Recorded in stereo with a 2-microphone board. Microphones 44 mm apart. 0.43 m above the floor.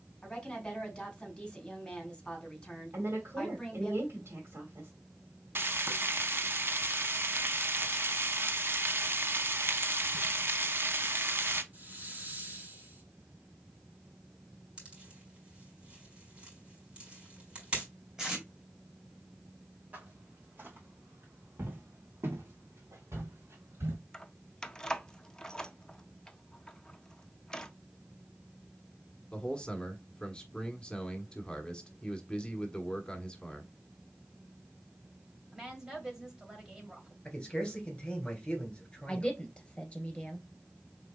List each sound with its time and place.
0.2 s a woman speaking: 20° left (ahead or behind), 2.5 m
2.9 s a woman speaking: 65° right (ahead or behind), 2 m
5.5 s frying: 60° right (ahead or behind), 0.6 m
11.7 s a hiss: 40° right (ahead or behind), 1.7 m
14.8 s a pop: 25° right (ahead or behind), 3.5 m
18.2 s tape being pulled: 10° right (ahead or behind), 2 m
19.9 s footsteps: 40° right (ahead or behind), 2 m; by 24.0 s 80° right, 2.5 m
24.1 s keys jangling: 15° left (ahead or behind), 0.5 m
29.3 s a man speaking: 25° left (ahead or behind), 1.2 m
35.5 s a woman speaking: 10° right (ahead or behind), 1.9 m
37.2 s a man speaking: 20° left (ahead or behind), 3 m
39.1 s a woman speaking: 25° left (ahead or behind), 2.5 m